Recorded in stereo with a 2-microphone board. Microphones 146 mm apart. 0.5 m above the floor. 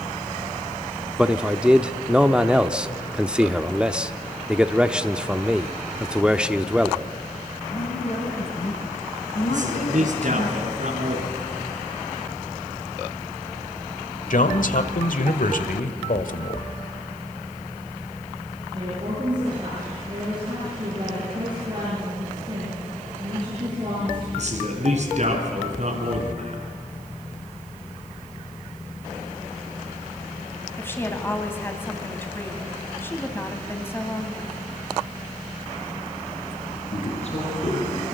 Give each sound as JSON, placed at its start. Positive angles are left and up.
{"t": 1.2, "sound": "a man speaking", "side_deg": -5, "distance_m": 0.9}
{"t": 7.7, "sound": "a woman speaking", "side_deg": 50, "distance_m": 5.0}
{"t": 9.5, "sound": "a man speaking", "side_deg": -60, "distance_m": 5.5}
{"t": 14.3, "sound": "a man speaking", "side_deg": 65, "distance_m": 1.6}
{"t": 18.7, "sound": "a woman speaking", "side_deg": -30, "distance_m": 8.5}
{"t": 24.4, "sound": "a man speaking", "side_deg": -50, "distance_m": 5.0}
{"t": 30.8, "sound": "a woman speaking", "side_deg": 15, "distance_m": 3.0}
{"t": 36.9, "sound": "a man speaking", "side_deg": 50, "distance_m": 7.0}